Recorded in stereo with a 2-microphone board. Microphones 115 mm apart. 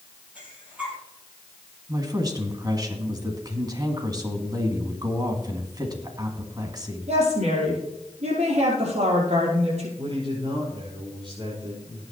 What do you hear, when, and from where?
0.3 s breathing: 10° right (ahead or behind), 4 m
1.9 s a woman speaking: 35° right (ahead or behind), 1.9 m
7.1 s a woman speaking: 75° right (ahead or behind), 5 m
10.0 s a man speaking: 45° right (ahead or behind), 5 m